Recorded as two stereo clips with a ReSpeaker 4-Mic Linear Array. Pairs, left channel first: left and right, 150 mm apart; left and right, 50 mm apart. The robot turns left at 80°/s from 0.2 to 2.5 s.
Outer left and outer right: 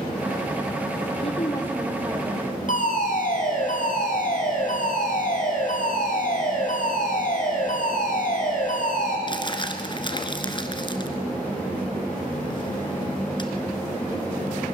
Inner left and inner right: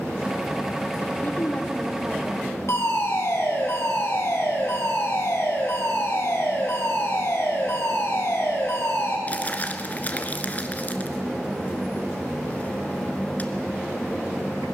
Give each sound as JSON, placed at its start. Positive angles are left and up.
{"t": 1.2, "sound": "a woman speaking", "azimuth_deg": 50, "distance_m": 4.5}
{"t": 2.7, "sound": "a fire alarm", "side_deg": 60, "distance_m": 4.5}
{"t": 9.3, "sound": "crumpling", "side_deg": 30, "distance_m": 1.4}